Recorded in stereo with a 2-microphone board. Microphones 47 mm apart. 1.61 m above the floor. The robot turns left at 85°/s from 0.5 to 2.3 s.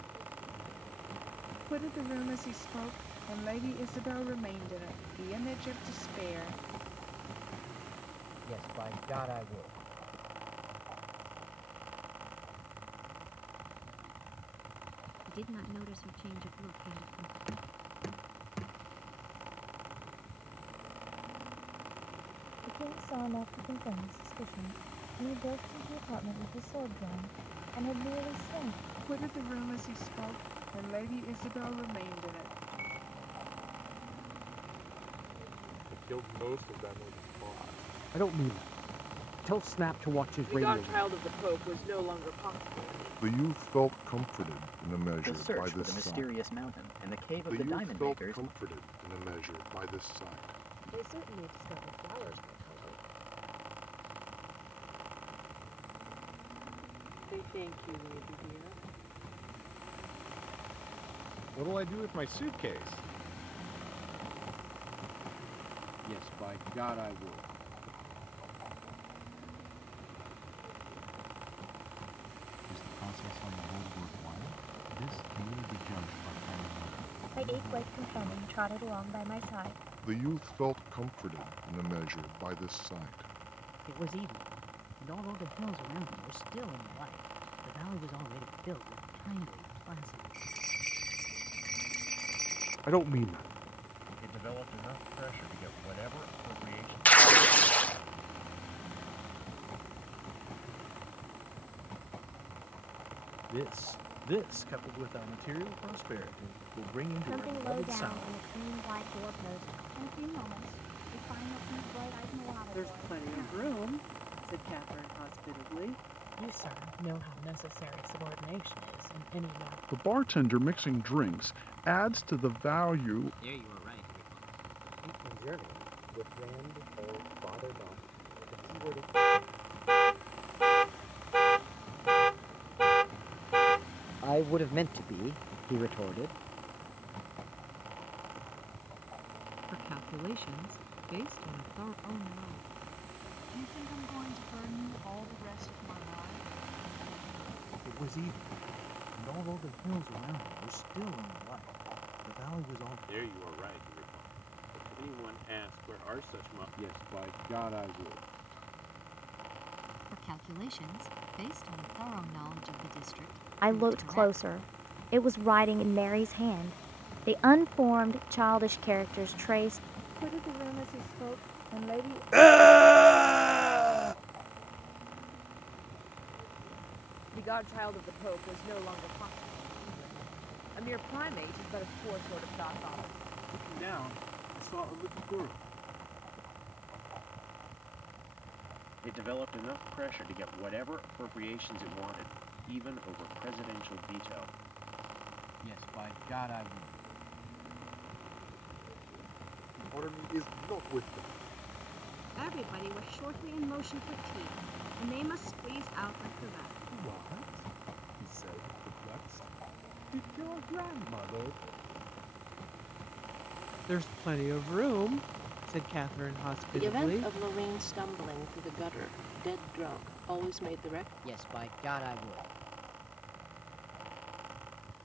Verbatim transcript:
quitted the room as he spoke, and Lady Isabel remained in it, the image of despair. Yes, by God I will. He did not notice her change of look, Anderson. The king saw enough to confirm his suspicions, and he burst into the apartment with his sword drawn, and had nearly slain. Quitted the room as he spoke, and Lady Isabel remained in it. They killed most of them in the plot. I don't mean that. Tell Snap to watch his radio. The godchild of the Pope was no longer possible. The youth felt comforted in a measure the search by this for the mysterious sight. Mountain and the cave of the, the diamond felt makers. comforted in a measure by this sight. They certainly discovered flowers by color. They thank you, lady dear. What'll I do with my suitcase? Yes, by God I will. Is the process on the whole worthwhile? This can only be judged by following my... My eighth-wife companion trotted along by my side. The youth felt comforted in a measure by this sight. It was evening, and although the hills around them were still in the light, the valley was already filled with kindly, placid... I don't mean that. It developed enough pressure to get whatever appropriation... This, this, coupled with our material prosperity, will bring into something low down sound. On the clean white doorpost. In a few moments, we find that these bright-eyed mulatto There's boys. Plenty of room, said Catherine hospitably. You, sir, know how necessary subordination is in any norm. The bartender mixing drinks adds to the value. There you are right, Rickles. In Germany, with Rand, old Father Bach, the keyword is... I would have meant to be, he retorted. Her calculations, based on a thorough knowledge. Do you think I'm going to burn you all the rest of my life? It was evening, and although the hills around me were still in the light, the valley was all... There you are right, he replied. If anyone asks where are such mo... Yes, by God I will. Her calculations, based on a thorough knowledge of the district... I looked closer. It was writing in Mary's hand. The unformed, childish characters traced... Quitted the room as he spoke, and Lady... The godchild of the Pope was no longer possible in England. A mere primate is but a poor sort of godfather. Looking down, I saw a little girl. It developed enough pressure to get whatever appropriations it wanted, even over presidential veto. Yes, by God I will. The army is not with them. Everybody was shortly in motion for tea, and they must squeeze out like the rest. What? He said, perplexed. Did your grandmother... There's plenty of room, said Catherine hospitably. The event of Lorraine stumbling through the gutter, dead drunk, always made the wreck. Yes, by God I would.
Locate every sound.
1.5 s a woman speaking: 100° right; by 6.6 s 170° right
8.5 s a man speaking: 20° right (ahead or behind)
15.3 s a woman speaking: 25° right (ahead or behind)
17.5 s knocking: 10° left (ahead or behind)
22.7 s a woman speaking: 75° left (ahead or behind)
28.8 s a woman speaking: 20° left (ahead or behind)
32.6 s a microwave: 60° right (ahead or behind)
35.9 s a man speaking: 55° right (ahead or behind)
38.1 s a man speaking: 60° left (ahead or behind)
40.5 s a woman speaking: 45° right (ahead or behind)
43.2 s a man speaking: 60° left (ahead or behind)
45.2 s a man speaking: 85° left
47.5 s a man speaking: 35° right (ahead or behind)
50.9 s a woman speaking: 85° right
57.3 s a woman speaking: 50° left (ahead or behind)
61.6 s a man speaking: 30° left (ahead or behind)
66.1 s a man speaking: 35° right (ahead or behind)
72.7 s a man speaking: 20° left (ahead or behind)
77.4 s a woman speaking: 40° right (ahead or behind)
80.0 s a man speaking: 25° right (ahead or behind)
83.9 s a man speaking: 30° left (ahead or behind)
90.3 s a bell: 10° left (ahead or behind)
92.9 s a man speaking: 70° left (ahead or behind)
94.2 s a man speaking: 50° left (ahead or behind)
97.0 s tearing paper: 35° left (ahead or behind)
103.5 s a man speaking: 65° right (ahead or behind)
107.3 s a woman speaking: 40° right (ahead or behind)
110.0 s a woman speaking: 70° right (ahead or behind)
112.7 s a woman speaking: 75° left (ahead or behind)
116.4 s a woman speaking: 55° left (ahead or behind)
119.9 s a man speaking: 35° left (ahead or behind)
123.4 s a man speaking: 30° left (ahead or behind)
125.2 s a man speaking: 85° right
129.1 s an alarm: 10° right (ahead or behind)
134.2 s a man speaking: 40° left (ahead or behind)
139.7 s a woman speaking: 45° right (ahead or behind)
142.0 s a woman speaking: 5° right (ahead or behind)
147.8 s a man speaking: 90° left
153.1 s a man speaking: 65° right (ahead or behind)
156.8 s a man speaking: 60° right (ahead or behind)
160.1 s a woman speaking: centre (ahead or behind)
163.6 s a woman speaking: 65° right (ahead or behind)
170.0 s a woman speaking: 25° right (ahead or behind)
172.3 s a shout: 10° right (ahead or behind)
177.3 s a woman speaking: 80° left
183.5 s a man speaking: 60° left (ahead or behind)
189.0 s a man speaking: 40° right (ahead or behind)
195.6 s a man speaking: 35° left (ahead or behind)
199.8 s a man speaking: 75° left (ahead or behind)
202.4 s a woman speaking: 5° right (ahead or behind)
206.9 s a man speaking: 65° right (ahead or behind)
213.9 s a woman speaking: 10° left (ahead or behind)
216.7 s a woman speaking: 20° right (ahead or behind)
221.2 s a man speaking: 15° left (ahead or behind)